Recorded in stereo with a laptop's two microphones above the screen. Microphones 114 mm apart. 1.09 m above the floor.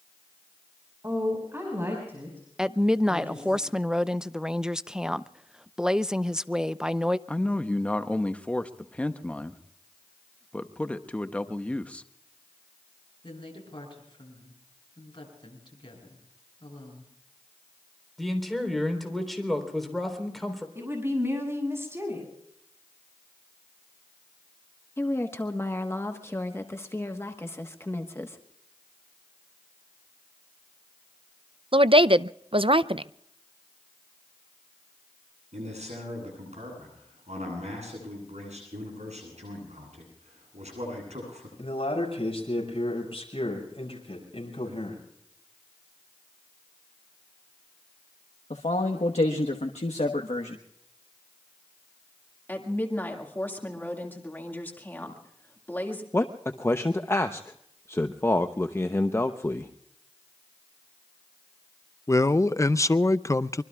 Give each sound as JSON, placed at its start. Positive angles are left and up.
{"t": 1.0, "sound": "a woman speaking", "side_deg": -25, "distance_m": 5.0}
{"t": 2.6, "sound": "a woman speaking", "side_deg": -5, "distance_m": 0.7}
{"t": 7.3, "sound": "a man speaking", "side_deg": 10, "distance_m": 0.8}
{"t": 13.2, "sound": "a woman speaking", "side_deg": 45, "distance_m": 8.5}
{"t": 18.2, "sound": "a man speaking", "side_deg": 0, "distance_m": 4.0}
{"t": 20.8, "sound": "a woman speaking", "side_deg": -20, "distance_m": 7.5}
{"t": 25.0, "sound": "a woman speaking", "side_deg": 25, "distance_m": 1.3}
{"t": 31.7, "sound": "a woman speaking", "side_deg": -50, "distance_m": 0.5}
{"t": 35.5, "sound": "a man speaking", "side_deg": -80, "distance_m": 10.0}
{"t": 41.6, "sound": "a man speaking", "side_deg": 55, "distance_m": 6.0}
{"t": 48.5, "sound": "a man speaking", "side_deg": 75, "distance_m": 1.3}
{"t": 52.5, "sound": "a woman speaking", "side_deg": 15, "distance_m": 2.0}
{"t": 56.1, "sound": "a man speaking", "side_deg": 20, "distance_m": 0.8}
{"t": 62.1, "sound": "a man speaking", "side_deg": 25, "distance_m": 0.5}